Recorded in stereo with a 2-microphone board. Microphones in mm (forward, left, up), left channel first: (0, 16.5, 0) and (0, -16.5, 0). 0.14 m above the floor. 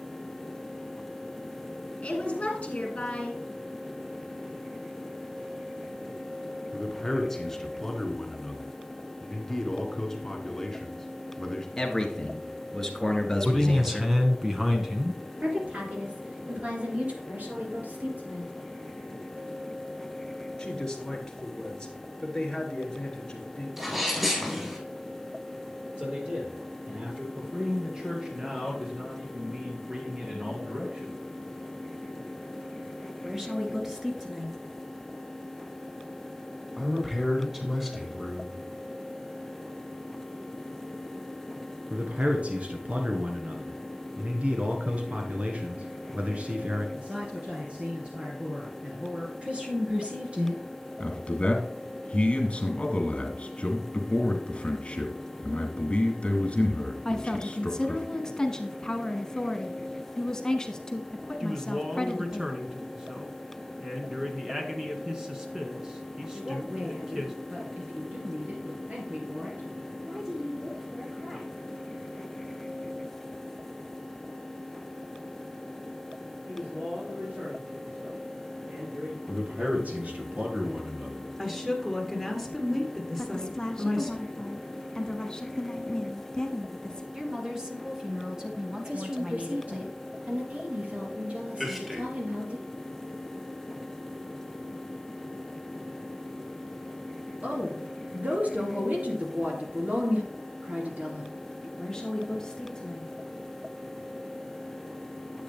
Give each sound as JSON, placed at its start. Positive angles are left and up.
{"t": 2.0, "sound": "a woman speaking", "side_deg": 35, "distance_m": 2.5}
{"t": 6.7, "sound": "a man speaking", "side_deg": 15, "distance_m": 1.5}
{"t": 11.8, "sound": "a man speaking", "side_deg": 10, "distance_m": 1.7}
{"t": 13.4, "sound": "a man speaking", "side_deg": -15, "distance_m": 1.2}
{"t": 15.4, "sound": "a woman speaking", "side_deg": -50, "distance_m": 3.0}
{"t": 17.2, "sound": "a woman speaking", "side_deg": -65, "distance_m": 3.5}
{"t": 20.6, "sound": "a man speaking", "side_deg": 15, "distance_m": 2.5}
{"t": 23.8, "sound": "a sneeze", "side_deg": -10, "distance_m": 6.0}
{"t": 26.0, "sound": "a man speaking", "side_deg": -35, "distance_m": 4.5}
{"t": 27.4, "sound": "a man speaking", "side_deg": -25, "distance_m": 2.5}
{"t": 33.2, "sound": "a woman speaking", "side_deg": -10, "distance_m": 1.9}
{"t": 36.8, "sound": "a man speaking", "side_deg": -10, "distance_m": 4.5}
{"t": 41.9, "sound": "a man speaking", "side_deg": -45, "distance_m": 1.5}
{"t": 47.0, "sound": "a man speaking", "side_deg": -40, "distance_m": 2.0}
{"t": 49.4, "sound": "a woman speaking", "side_deg": -40, "distance_m": 1.8}
{"t": 51.0, "sound": "a man speaking", "side_deg": 35, "distance_m": 2.0}
{"t": 57.0, "sound": "a woman speaking", "side_deg": 20, "distance_m": 1.1}
{"t": 61.4, "sound": "a man speaking", "side_deg": -20, "distance_m": 1.5}
{"t": 66.3, "sound": "a woman speaking", "side_deg": -50, "distance_m": 2.0}
{"t": 70.0, "sound": "a woman speaking", "side_deg": -15, "distance_m": 4.5}
{"t": 76.5, "sound": "a man speaking", "side_deg": -60, "distance_m": 3.5}
{"t": 79.3, "sound": "a man speaking", "side_deg": -50, "distance_m": 2.5}
{"t": 81.4, "sound": "a woman speaking", "side_deg": -5, "distance_m": 2.5}
{"t": 83.2, "sound": "a woman speaking", "side_deg": 20, "distance_m": 1.1}
{"t": 87.1, "sound": "a woman speaking", "side_deg": -20, "distance_m": 1.4}
{"t": 88.8, "sound": "a woman speaking", "side_deg": -50, "distance_m": 3.0}
{"t": 91.6, "sound": "a man speaking", "side_deg": -5, "distance_m": 3.0}
{"t": 97.4, "sound": "a woman speaking", "side_deg": -55, "distance_m": 2.5}
{"t": 101.8, "sound": "a woman speaking", "side_deg": 20, "distance_m": 2.0}